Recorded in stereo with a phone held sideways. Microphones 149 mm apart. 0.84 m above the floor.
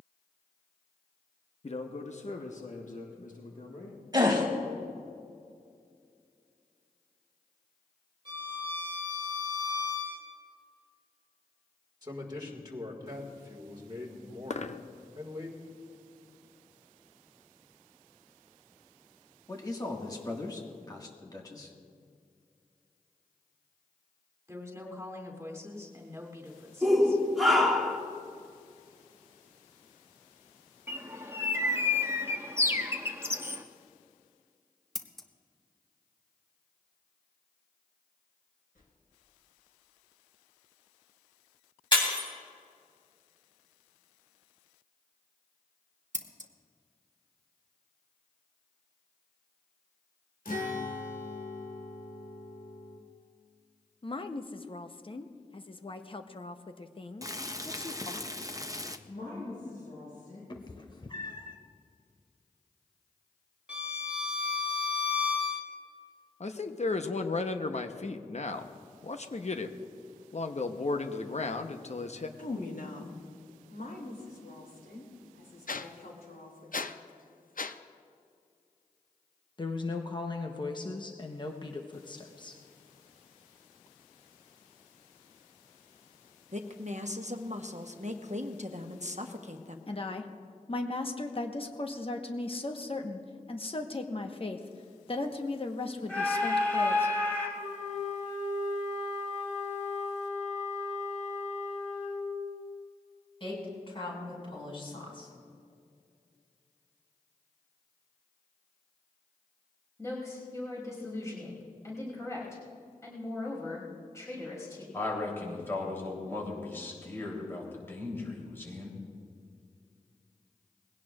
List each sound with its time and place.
1.6 s a man speaking: 45° left (ahead or behind), 0.8 m; by 4.0 s 65° left (ahead or behind), 1.9 m
4.1 s a gasp: 25° right (ahead or behind), 2.0 m
8.2 s a violin: 25° right (ahead or behind), 4 m
12.0 s a man speaking: 30° right (ahead or behind), 1.9 m
14.5 s a dropped coin: 50° left (ahead or behind), 0.6 m
19.5 s a man speaking: 25° left (ahead or behind), 1.7 m
24.5 s a woman speaking: 20° right (ahead or behind), 3 m
26.8 s a shout: centre (ahead or behind), 2.5 m
30.9 s a bird: 15° right (ahead or behind), 0.9 m
35.0 s scissors: centre (ahead or behind), 0.9 m
38.8 s a whoosh: 70° left (ahead or behind), 2.5 m
41.9 s breaking glass: 35° left (ahead or behind), 4 m
46.1 s scissors: 55° right (ahead or behind), 1.0 m
50.5 s a guitar: 70° left (ahead or behind), 1.7 m
54.0 s a woman speaking: 35° left (ahead or behind), 0.7 m
57.2 s boiling: 25° right (ahead or behind), 0.6 m
59.1 s a woman speaking: 85° left, 6 m
60.5 s a cat meowing: 30° left (ahead or behind), 1.0 m
63.7 s a violin: 5° right (ahead or behind), 1.1 m
66.4 s a man speaking: 50° left (ahead or behind), 0.8 m
72.4 s a woman speaking: 65° left (ahead or behind), 1.7 m
73.7 s a woman speaking: 80° left, 3 m
75.7 s a whoosh: 70° left (ahead or behind), 0.6 m
79.6 s a woman speaking: 30° left (ahead or behind), 0.8 m
86.5 s a woman speaking: 50° right (ahead or behind), 1.1 m
89.9 s a woman speaking: 40° left (ahead or behind), 1.2 m
96.1 s a scream: 10° left (ahead or behind), 6 m
97.6 s a flute: 65° left (ahead or behind), 6.5 m
103.4 s a woman speaking: 35° left (ahead or behind), 6 m
110.0 s a woman speaking: 20° left (ahead or behind), 5.5 m
114.9 s a man speaking: 15° left (ahead or behind), 3.5 m